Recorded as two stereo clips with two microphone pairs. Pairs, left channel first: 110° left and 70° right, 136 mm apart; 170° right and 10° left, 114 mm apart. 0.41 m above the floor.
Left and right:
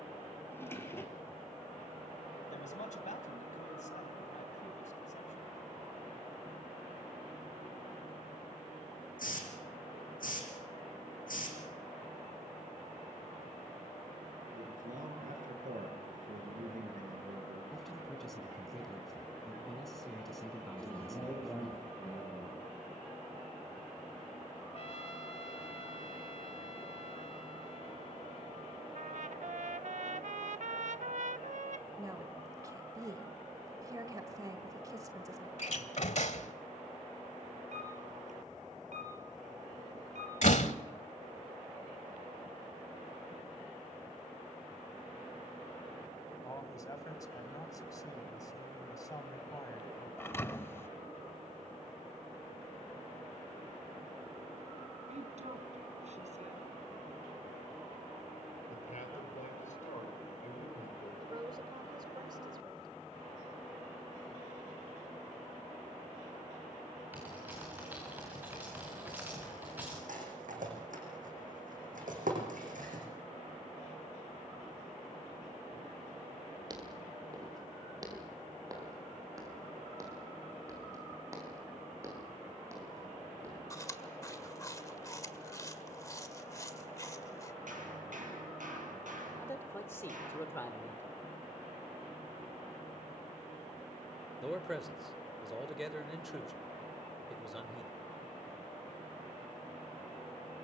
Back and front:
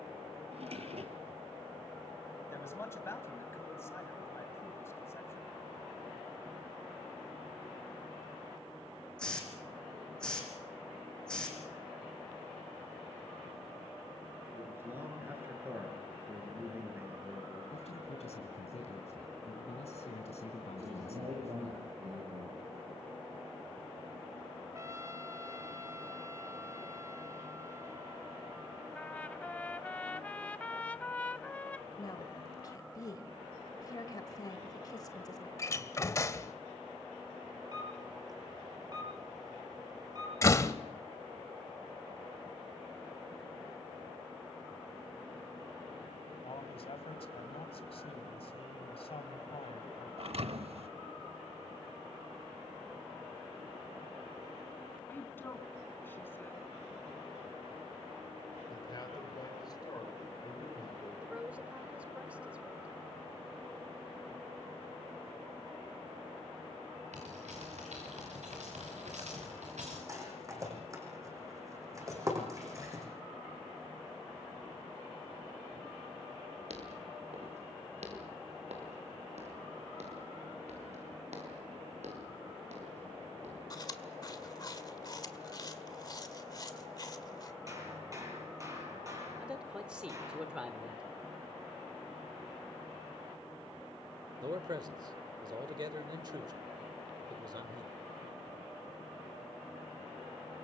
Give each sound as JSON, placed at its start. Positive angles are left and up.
{"t": 0.5, "sound": "a drawer", "azimuth_deg": 35, "distance_m": 2.5}
{"t": 2.5, "sound": "a man speaking", "azimuth_deg": 125, "distance_m": 2.5}
{"t": 9.2, "sound": "a hiss", "azimuth_deg": 105, "distance_m": 4.5}
{"t": 14.5, "sound": "a man speaking", "azimuth_deg": -60, "distance_m": 7.0}
{"t": 17.7, "sound": "a man speaking", "azimuth_deg": -160, "distance_m": 3.5}
{"t": 20.8, "sound": "a man speaking", "azimuth_deg": 25, "distance_m": 9.0}
{"t": 24.7, "sound": "a trumpet", "azimuth_deg": 70, "distance_m": 1.5}
{"t": 28.9, "sound": "a trumpet", "azimuth_deg": -95, "distance_m": 0.5}
{"t": 32.0, "sound": "a woman speaking", "azimuth_deg": -125, "distance_m": 1.5}
{"t": 35.6, "sound": "a door slam", "azimuth_deg": 130, "distance_m": 1.1}
{"t": 37.7, "sound": "a camera shutter", "azimuth_deg": -45, "distance_m": 5.0}
{"t": 40.4, "sound": "a door slam", "azimuth_deg": 130, "distance_m": 1.3}
{"t": 46.4, "sound": "a man speaking", "azimuth_deg": 170, "distance_m": 3.0}
{"t": 50.2, "sound": "a thud", "azimuth_deg": 35, "distance_m": 0.6}
{"t": 55.1, "sound": "a woman speaking", "azimuth_deg": -100, "distance_m": 4.0}
{"t": 58.7, "sound": "a man speaking", "azimuth_deg": 135, "distance_m": 8.5}
{"t": 61.2, "sound": "a woman speaking", "azimuth_deg": -60, "distance_m": 1.3}
{"t": 67.1, "sound": "typing on a keyboard", "azimuth_deg": 5, "distance_m": 8.0}
{"t": 70.1, "sound": "a rattle", "azimuth_deg": -55, "distance_m": 7.5}
{"t": 76.7, "sound": "footsteps", "azimuth_deg": -10, "distance_m": 7.0}
{"t": 83.7, "sound": "chewing", "azimuth_deg": 165, "distance_m": 1.7}
{"t": 87.7, "sound": "hammering", "azimuth_deg": -50, "distance_m": 7.5}
{"t": 89.4, "sound": "a man speaking", "azimuth_deg": 75, "distance_m": 1.3}
{"t": 94.4, "sound": "a man speaking", "azimuth_deg": 15, "distance_m": 1.2}